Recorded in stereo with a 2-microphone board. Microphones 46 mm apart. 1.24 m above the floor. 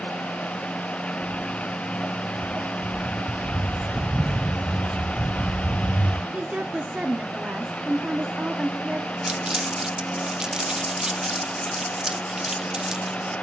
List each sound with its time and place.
1.2 s footsteps: 55° right (ahead or behind), 3 m; by 6.2 s 50° left (ahead or behind), 1.9 m
6.3 s a woman speaking: 30° right (ahead or behind), 2.5 m
9.2 s crumpling: 10° right (ahead or behind), 1.7 m